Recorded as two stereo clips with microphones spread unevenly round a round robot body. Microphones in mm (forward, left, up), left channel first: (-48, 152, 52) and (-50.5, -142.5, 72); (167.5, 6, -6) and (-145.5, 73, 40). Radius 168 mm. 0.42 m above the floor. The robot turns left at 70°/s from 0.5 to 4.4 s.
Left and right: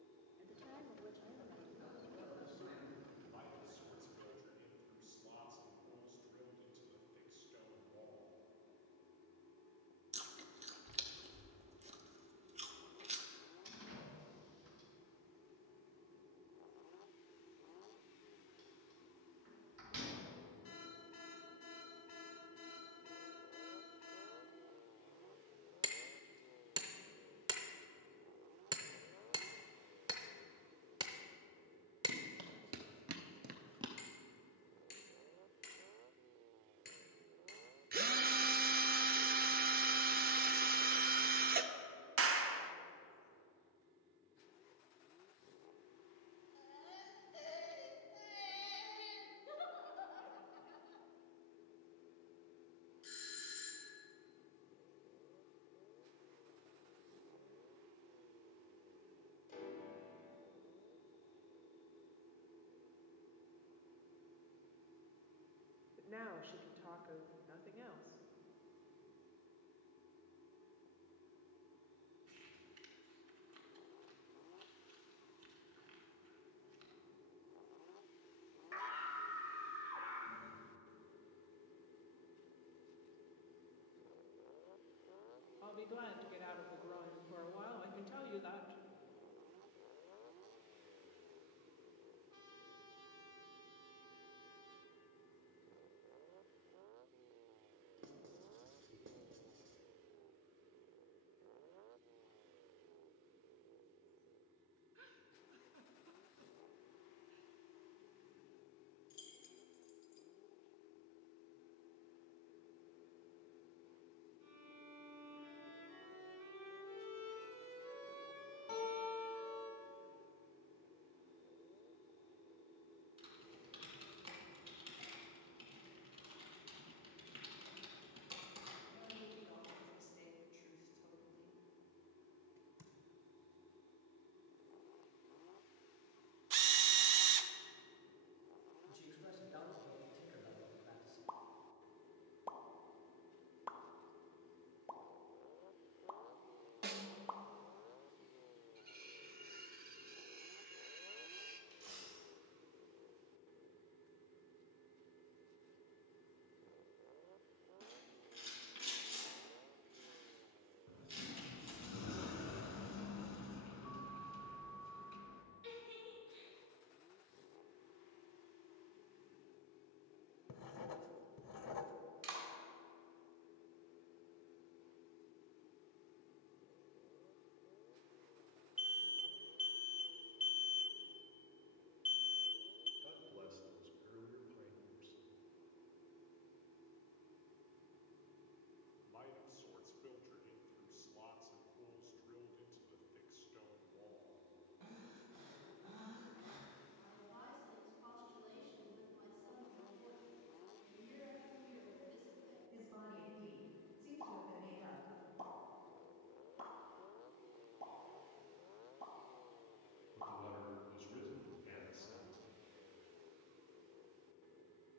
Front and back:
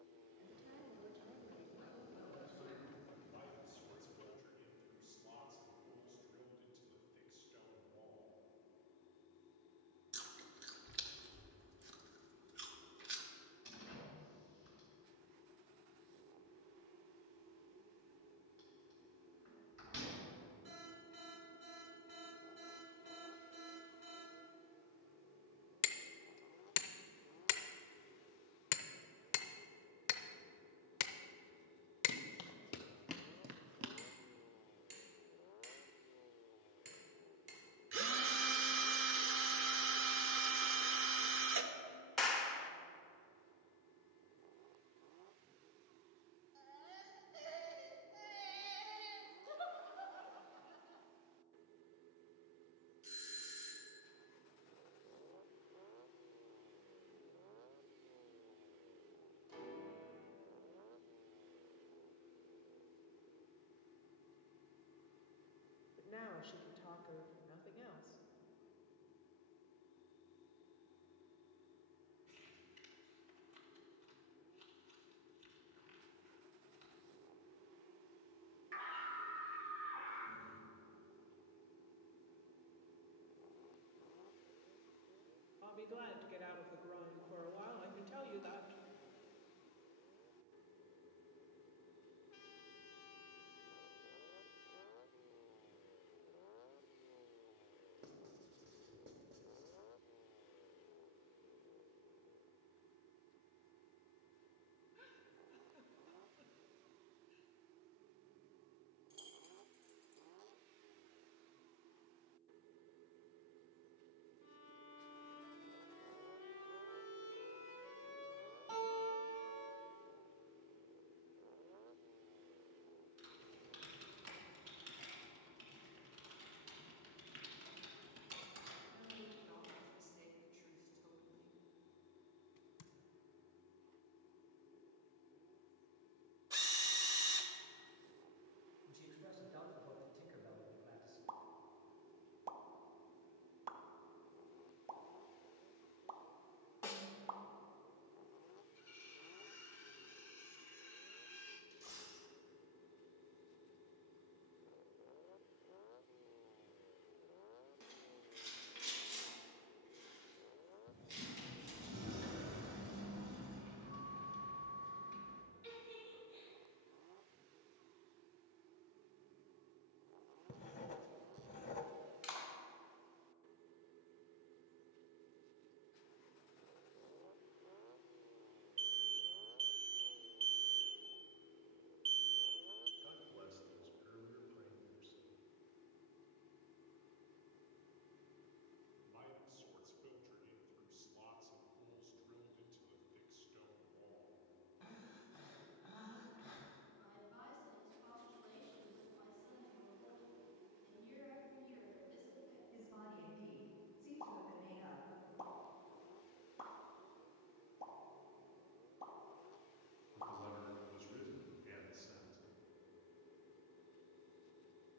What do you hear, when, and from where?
0.4 s a woman speaking: 175° right, 1.1 m; by 2.8 s 25° left, 1.1 m
1.8 s a man speaking: 30° left, 2 m; by 3.1 s 65° right, 2 m
3.2 s a man speaking: 55° right, 2 m; by 8.4 s 135° right, 2 m
10.1 s chewing: 150° right, 0.8 m
13.7 s a door slam: 130° right, 3 m
20.6 s an alarm: 125° left, 3 m
25.8 s hammering: 15° right, 0.5 m
32.1 s running footsteps: 50° right, 1.0 m; by 33.9 s 165° right, 0.8 m
34.0 s hammering: 150° left, 3 m
37.9 s a drill: 145° right, 0.5 m
42.2 s a clap: 90° right, 0.7 m
46.5 s a baby crying: 160° left, 1.1 m
49.5 s laughter: 130° left, 1.2 m
53.0 s a doorbell: 100° left, 1.6 m
59.5 s a piano: 145° left, 2.5 m
66.0 s a woman speaking: 5° right, 0.8 m
72.3 s crumpling: 120° right, 1.2 m
78.7 s a scream: 170° right, 2 m
85.6 s a woman speaking: 110° left, 0.9 m
92.3 s a trumpet: 15° right, 0.8 m
98.0 s writing: 130° right, 1.0 m
105.0 s a giggle: 120° right, 0.9 m
109.1 s keys jangling: 105° left, 1.7 m
114.4 s a violin: 120° right, 2.5 m
118.7 s a guitar: 145° left, 3.5 m
123.2 s typing on a keyboard: 165° right, 1.7 m
128.9 s a woman speaking: 140° left, 3 m
132.6 s a crack: 10° right, 0.8 m
136.5 s a drill: 110° right, 0.5 m
138.9 s a man speaking: 130° left, 2.5 m
141.3 s a pop: 175° right, 0.7 m
146.8 s a snare drum: 70° right, 0.6 m
148.8 s cutlery clinking: 70° right, 0.6 m
151.7 s a dropped coin: 115° right, 2 m
157.8 s a rattle: 160° right, 3.5 m
160.9 s a sliding door: 105° left, 1.6 m
165.6 s a giggle: 145° right, 3.5 m
170.5 s writing: 60° left, 0.5 m
172.2 s a clap: 100° right, 1.7 m
178.8 s an alarm: straight behind, 0.9 m
183.0 s a man speaking: 150° right, 1.2 m
189.1 s a man speaking: 165° left, 1.3 m
194.8 s breathing: 105° right, 2 m
196.9 s a woman speaking: 130° right, 3.5 m
202.7 s a woman speaking: 110° right, 2.5 m
204.2 s a pop: 135° right, 2.5 m
210.2 s a man speaking: 160° left, 3 m